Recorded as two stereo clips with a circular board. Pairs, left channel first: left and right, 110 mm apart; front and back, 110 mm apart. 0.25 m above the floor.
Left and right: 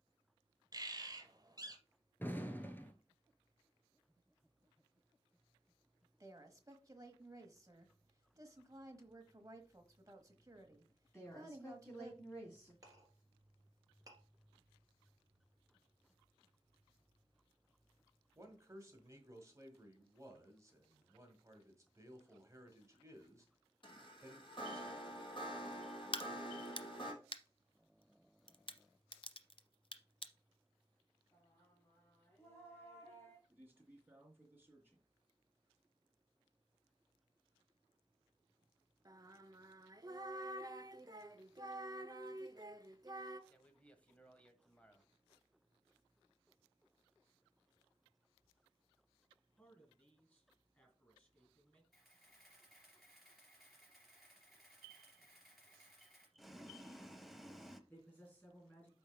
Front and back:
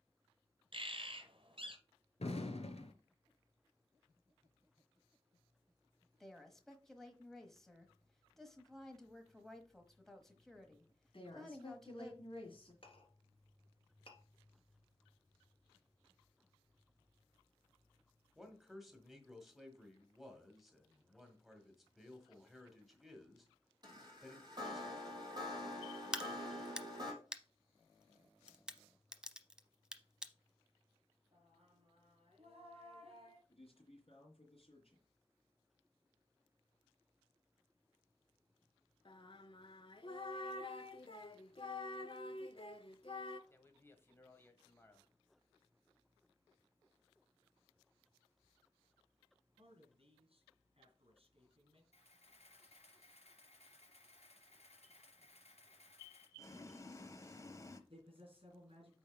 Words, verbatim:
They are a speculating race, sir. Disinclined to work for white folks without security. They are a speculating race, sir. One curse of Negro slavery was, and one part of its baleful heritage is, that it... It is to be found for the searching. There will be a funeral here tomorrow. Part of these, after escaping me. They possess several magic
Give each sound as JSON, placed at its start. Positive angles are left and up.
{"t": 0.7, "sound": "a bird", "azimuth_deg": -145, "distance_m": 1.0}
{"t": 2.2, "sound": "an explosion", "azimuth_deg": 15, "distance_m": 1.0}
{"t": 6.2, "sound": "a woman speaking", "azimuth_deg": -85, "distance_m": 1.1}
{"t": 11.1, "sound": "a woman speaking", "azimuth_deg": 10, "distance_m": 2.5}
{"t": 12.8, "sound": "a clink", "azimuth_deg": -35, "distance_m": 2.0}
{"t": 18.4, "sound": "a man speaking", "azimuth_deg": -95, "distance_m": 1.7}
{"t": 23.8, "sound": "a chime", "azimuth_deg": 130, "distance_m": 2.5}
{"t": 26.1, "sound": "a crack", "azimuth_deg": 100, "distance_m": 0.7}
{"t": 31.3, "sound": "singing", "azimuth_deg": 155, "distance_m": 4.0}
{"t": 33.5, "sound": "a man speaking", "azimuth_deg": -20, "distance_m": 3.5}
{"t": 39.0, "sound": "singing", "azimuth_deg": -35, "distance_m": 0.6}
{"t": 43.5, "sound": "a man speaking", "azimuth_deg": 30, "distance_m": 1.1}
{"t": 49.6, "sound": "a man speaking", "azimuth_deg": 160, "distance_m": 3.0}
{"t": 51.9, "sound": "a camera shutter", "azimuth_deg": 0, "distance_m": 2.5}
{"t": 56.4, "sound": "boiling", "azimuth_deg": -5, "distance_m": 0.7}
{"t": 57.9, "sound": "a man speaking", "azimuth_deg": 165, "distance_m": 3.0}